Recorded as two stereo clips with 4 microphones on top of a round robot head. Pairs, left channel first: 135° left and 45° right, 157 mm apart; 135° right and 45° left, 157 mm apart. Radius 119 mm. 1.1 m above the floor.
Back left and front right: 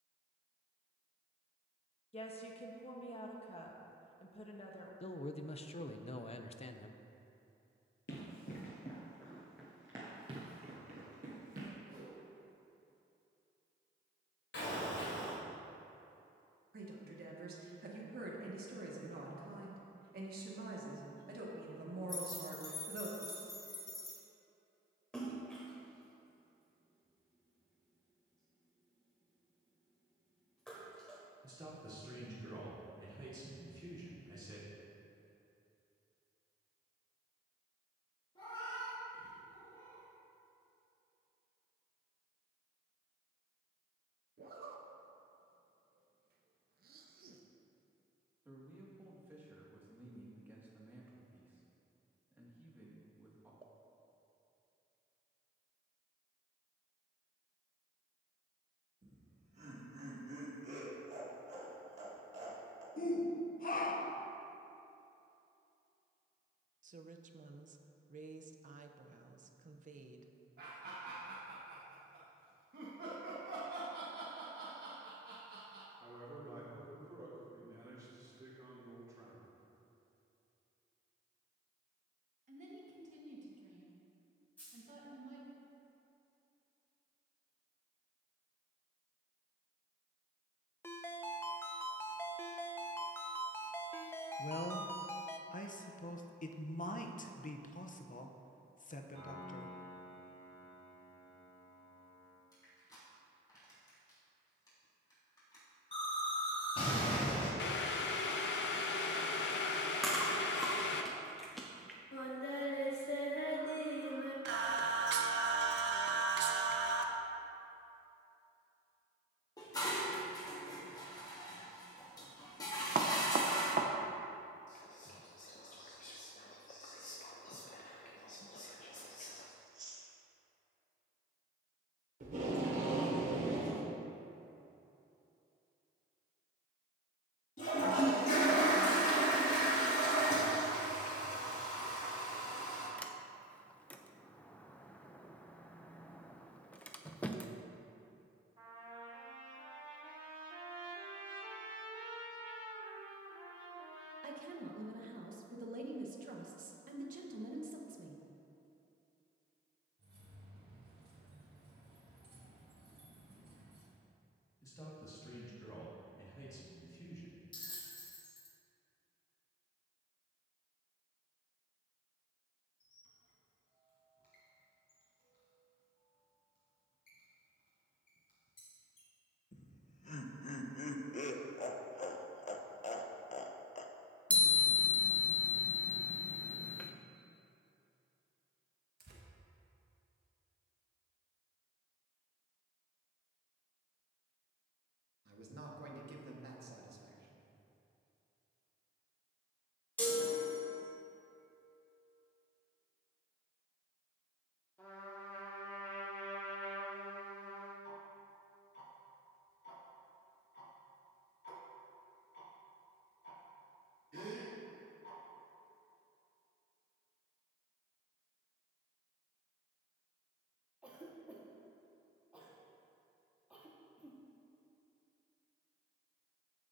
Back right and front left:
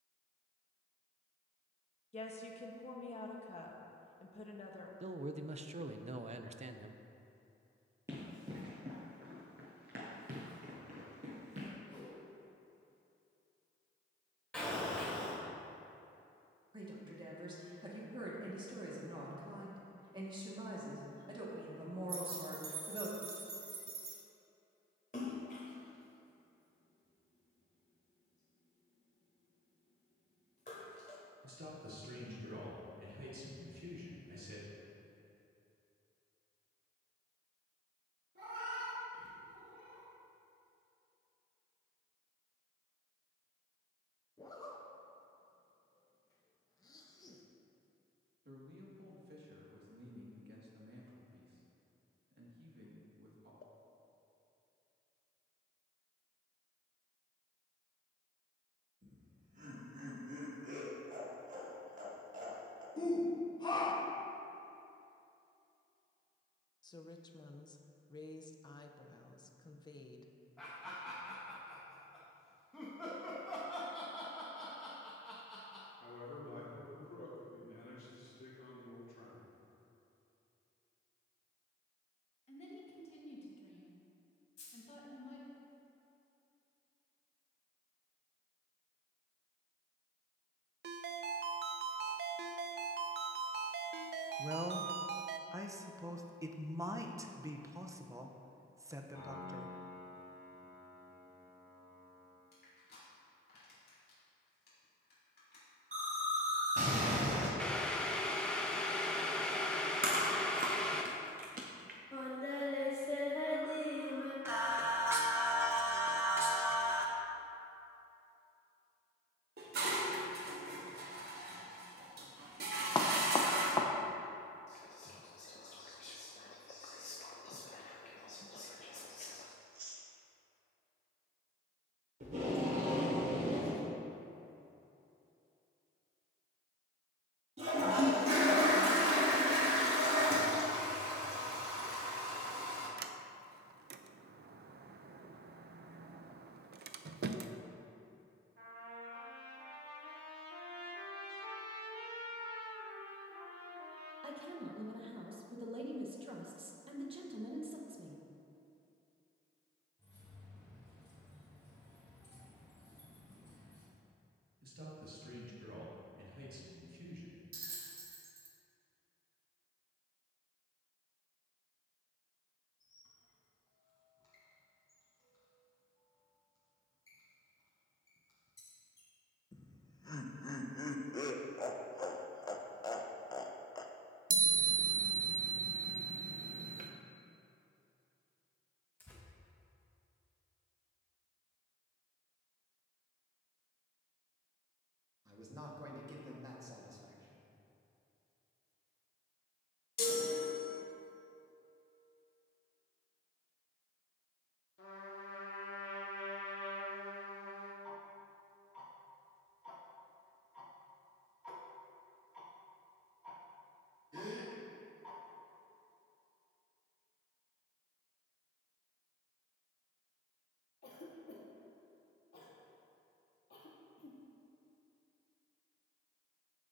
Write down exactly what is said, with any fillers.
Yes, you can pour me out a cup and put another. Dilworthy must surely know I understand him. Pray, Doctor Danvers, have you heard any stories of non-kind? Any surmises? I don't mean of a moral sort, for those... I stopped the strange drawl and made some confusion. I said, Sir Leopold Fisher was leaning against the mantelpiece and heaving with awe. Sir Richmond's raised eyebrows conveyed however, by hook or crook, we managed to stick on the old tramp. And then he continued to dream, and thought he might... Well, I suppose it might be possible, said the doctor. I cannot live in a house where the lady mistrusts and the gentleman insults me. I stopped the strange drawl and made some confusion. I was not going to give them that satisfaction.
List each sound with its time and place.
2.1 s a woman speaking: straight behind, 1.2 m
5.0 s a man speaking: 90° left, 0.5 m
8.1 s running footsteps: 120° left, 1.7 m; by 11.7 s 5° right, 2.5 m
11.8 s a whoosh: 75° right, 2.0 m
14.5 s an explosion: 140° left, 2 m
16.7 s a woman speaking: 20° right, 1.8 m
22.1 s keys jangling: 70° left, 1.6 m
25.1 s a splash: 145° right, 0.9 m
31.4 s a man speaking: 20° left, 3.5 m
38.4 s a cat meowing: 75° left, 3 m
44.4 s a zipper: 70° right, 0.8 m
48.5 s a man speaking: 35° left, 2 m
53.6 s a pop: 105° right, 0.6 m
59.0 s laughter: 5° left, 2.5 m
63.0 s a shout: 165° left, 0.8 m
66.8 s a woman speaking: 75° right, 0.7 m
70.6 s laughter: 50° right, 1.5 m
76.0 s a man speaking: 110° right, 2.5 m
82.5 s a woman speaking: 85° right, 1.4 m
84.6 s a dropped coin: 145° right, 3.5 m
90.8 s a ringtone: 60° left, 0.5 m
94.4 s a man speaking: 110° left, 0.8 m
99.1 s a piano: 75° right, 3.5 m
102.5 s crushing: 155° right, 3.5 m
105.9 s an explosion: 85° left, 1.3 m
107.6 s boiling: 140° left, 0.6 m
110.0 s chewing: 45° left, 0.5 m
112.1 s singing: 150° left, 1.3 m
114.5 s singing: 30° right, 0.6 m
119.6 s dishes clattering: 70° left, 1.2 m
123.0 s knocking: 75° right, 0.8 m
124.7 s whispering: straight behind, 0.6 m
129.6 s chewing: 20° left, 0.8 m
132.2 s tape being pulled: straight ahead, 1.6 m
137.6 s a toilet flushing: 95° left, 2.5 m
143.0 s a sliding door: 55° left, 0.5 m
148.6 s a trumpet: 20° left, 2 m
154.2 s a woman speaking: 10° right, 1.2 m
160.0 s keys jangling: 65° right, 2.5 m
164.6 s a man speaking: 65° left, 1.8 m
167.5 s a bell: 75° left, 1.3 m
172.8 s a squeak: 160° left, 1.2 m
179.5 s laughter: 165° left, 0.8 m
184.3 s a chime: 55° left, 0.8 m
189.0 s tearing paper: 60° right, 1.7 m
195.2 s a man speaking: 25° right, 1.4 m
200.0 s a chime: 145° right, 1.4 m
204.8 s a trumpet: 145° right, 1.4 m
207.8 s ticking: 125° left, 2.5 m
214.1 s a gasp: 20° right, 3 m
220.8 s a cough: 125° right, 2.5 m